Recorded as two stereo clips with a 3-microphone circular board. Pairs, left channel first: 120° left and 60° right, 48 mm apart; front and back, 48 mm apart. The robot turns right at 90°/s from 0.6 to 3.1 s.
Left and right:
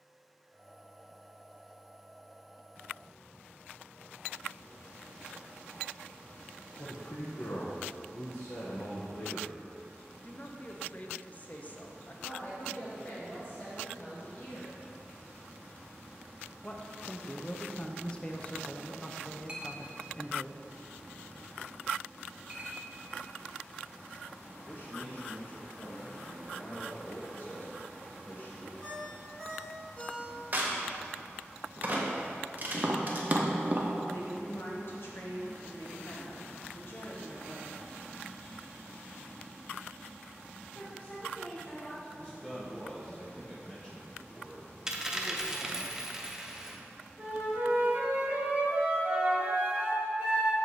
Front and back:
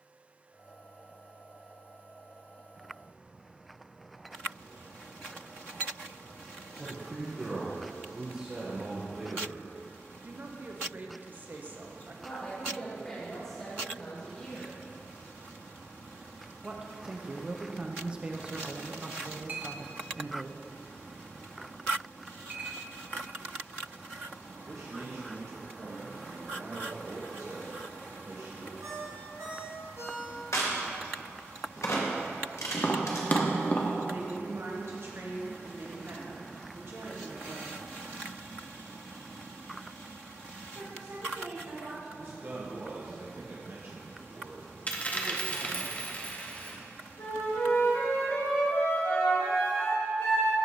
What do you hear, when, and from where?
6.8 s a man speaking: 120° left, 0.9 m
10.2 s a woman speaking: 155° left, 0.6 m
12.2 s a woman speaking: 75° left, 2.5 m
16.6 s a man speaking: 150° left, 0.6 m
19.5 s a clink: 125° right, 1.0 m
24.5 s a man speaking: 165° left, 1.0 m
28.8 s a ringtone: 170° right, 1.6 m
30.5 s a crack: 10° right, 1.1 m
32.7 s tapping: 30° right, 0.7 m
34.1 s a woman speaking: 150° left, 1.3 m
40.7 s a woman speaking: straight behind, 1.1 m
42.2 s a man speaking: 175° right, 0.9 m
44.9 s a dropped coin: 5° left, 0.6 m
47.2 s a flute: 5° right, 2 m